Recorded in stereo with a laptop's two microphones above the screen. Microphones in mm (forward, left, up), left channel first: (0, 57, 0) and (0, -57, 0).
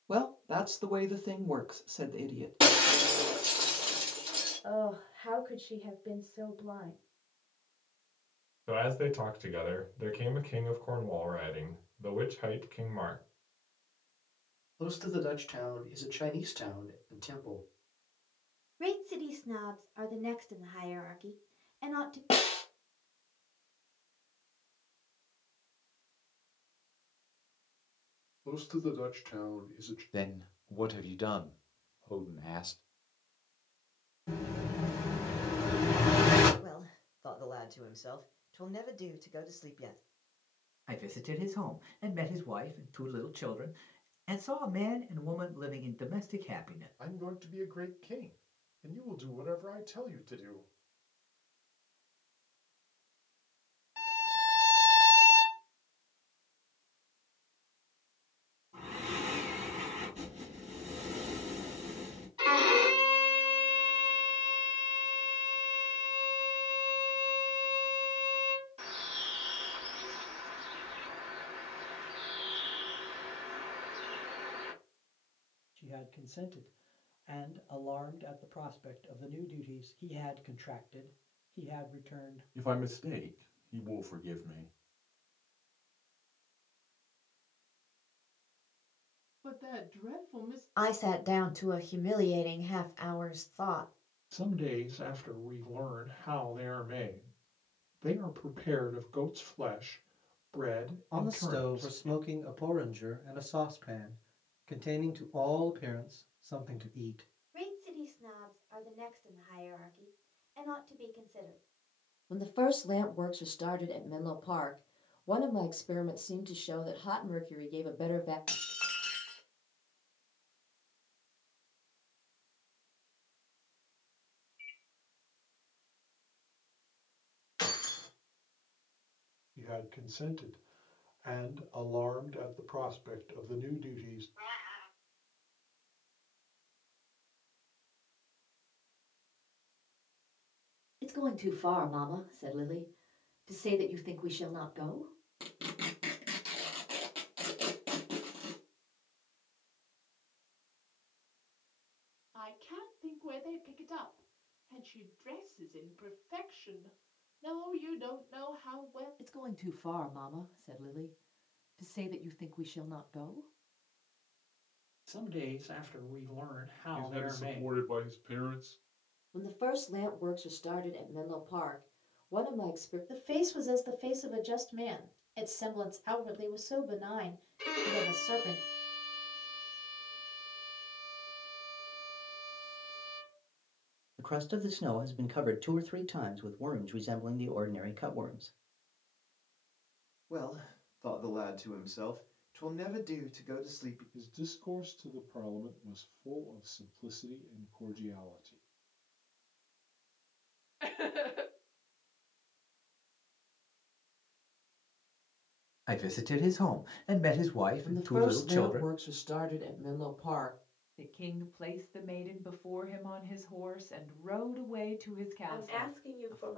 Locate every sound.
0.1 s a woman speaking: 50° right (ahead or behind), 0.6 m
2.6 s breaking glass: 50° right (ahead or behind), 1.0 m
4.6 s a woman speaking: 45° right (ahead or behind), 1.0 m
8.7 s a man speaking: 15° right (ahead or behind), 1.0 m
14.8 s a man speaking: 30° left (ahead or behind), 1.3 m
18.8 s a woman speaking: 65° right (ahead or behind), 0.9 m
22.3 s a snare drum: 60° left (ahead or behind), 0.7 m
28.4 s a man speaking: 30° left (ahead or behind), 1.4 m
30.1 s a man speaking: 40° left (ahead or behind), 0.5 m
34.3 s an explosion: 30° left (ahead or behind), 1.4 m
36.6 s a man speaking: 30° left (ahead or behind), 0.7 m
40.9 s a man speaking: 20° right (ahead or behind), 1.0 m
47.0 s a man speaking: 35° right (ahead or behind), 1.1 m
54.0 s a violin: 15° right (ahead or behind), 1.1 m
58.7 s breathing: 85° right, 1.3 m
62.4 s a violin: 45° right (ahead or behind), 1.4 m
68.8 s a bird: 65° right (ahead or behind), 1.4 m
75.8 s a man speaking: 65° left (ahead or behind), 0.7 m
82.5 s a man speaking: 25° right (ahead or behind), 0.7 m
89.4 s a woman speaking: 55° right (ahead or behind), 1.3 m
90.8 s a woman speaking: 25° left (ahead or behind), 0.6 m
94.3 s a man speaking: 65° right (ahead or behind), 1.8 m
101.1 s a man speaking: 15° right (ahead or behind), 0.9 m
107.5 s a woman speaking: 75° right (ahead or behind), 1.5 m
112.3 s a woman speaking: 45° left (ahead or behind), 0.5 m
118.5 s dishes clattering: 10° left (ahead or behind), 0.5 m
124.6 s a microwave: 80° left, 1.0 m
127.6 s keys jangling: 35° left (ahead or behind), 0.7 m
129.6 s a man speaking: 45° right (ahead or behind), 1.3 m
134.4 s a cat meowing: 55° right (ahead or behind), 1.4 m
141.0 s a woman speaking: 80° right, 1.3 m
145.4 s tearing paper: 50° right (ahead or behind), 0.9 m
152.3 s a woman speaking: 70° right (ahead or behind), 1.5 m
159.2 s a woman speaking: centre (ahead or behind), 0.8 m
165.1 s a man speaking: 70° right (ahead or behind), 1.4 m
166.9 s a man speaking: 70° right (ahead or behind), 1.0 m
169.3 s a woman speaking: 60° left (ahead or behind), 0.6 m
173.1 s a woman speaking: 75° right (ahead or behind), 1.6 m
177.6 s a violin: 5° right (ahead or behind), 0.9 m
184.2 s a man speaking: 55° right (ahead or behind), 0.5 m
190.3 s a man speaking: 20° left (ahead or behind), 0.9 m
194.1 s a man speaking: 35° right (ahead or behind), 1.6 m
200.8 s laughter: 5° right (ahead or behind), 1.3 m
205.9 s a man speaking: 30° left (ahead or behind), 0.7 m
207.8 s a woman speaking: 20° left (ahead or behind), 1.5 m
211.0 s a woman speaking: 15° left (ahead or behind), 0.7 m
215.5 s a woman speaking: 25° left (ahead or behind), 1.3 m